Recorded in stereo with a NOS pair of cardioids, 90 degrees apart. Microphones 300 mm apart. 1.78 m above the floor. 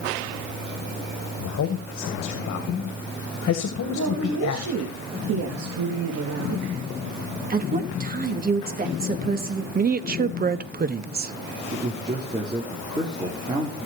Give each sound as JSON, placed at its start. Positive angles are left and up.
{"t": 1.4, "sound": "a man speaking", "azimuth_deg": 60, "distance_m": 2.5}
{"t": 4.0, "sound": "a woman speaking", "azimuth_deg": -60, "distance_m": 4.0}
{"t": 7.5, "sound": "a woman speaking", "azimuth_deg": -30, "distance_m": 3.5}
{"t": 9.8, "sound": "a woman speaking", "azimuth_deg": -30, "distance_m": 1.1}
{"t": 11.7, "sound": "a man speaking", "azimuth_deg": -15, "distance_m": 4.5}